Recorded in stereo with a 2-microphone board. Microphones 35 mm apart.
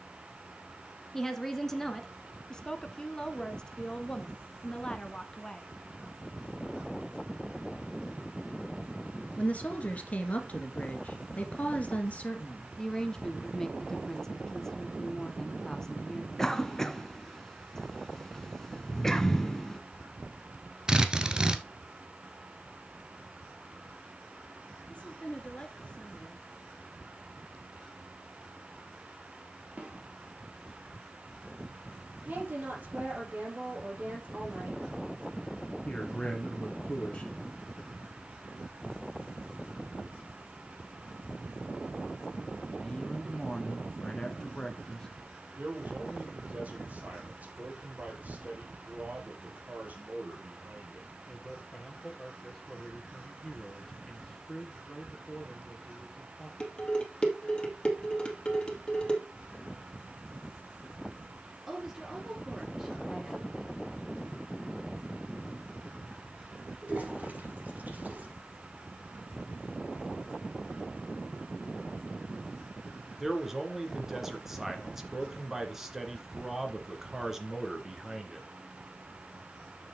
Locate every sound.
1.1 s a woman speaking: 5° left (ahead or behind), 1.5 m
2.5 s a woman speaking: 20° left (ahead or behind), 1.0 m
9.4 s a woman speaking: 40° left (ahead or behind), 1.9 m
12.8 s a woman speaking: 15° left (ahead or behind), 1.1 m
16.4 s a cough: 10° left (ahead or behind), 1.2 m
20.9 s a drill: 25° right (ahead or behind), 1.1 m
24.9 s a woman speaking: 30° left (ahead or behind), 2.5 m
29.8 s a snare drum: 45° right (ahead or behind), 4 m
32.3 s a woman speaking: 60° right (ahead or behind), 4 m
35.9 s a man speaking: 25° left (ahead or behind), 1.5 m
42.8 s a man speaking: 15° left (ahead or behind), 1.3 m
45.6 s a man speaking: 55° right (ahead or behind), 3.5 m
51.3 s a man speaking: 5° left (ahead or behind), 2.5 m
56.6 s dishes clattering: 25° left (ahead or behind), 2.5 m
61.7 s a woman speaking: 20° right (ahead or behind), 2.0 m
66.8 s a toilet flushing: 55° right (ahead or behind), 4 m
73.2 s a man speaking: 10° right (ahead or behind), 2 m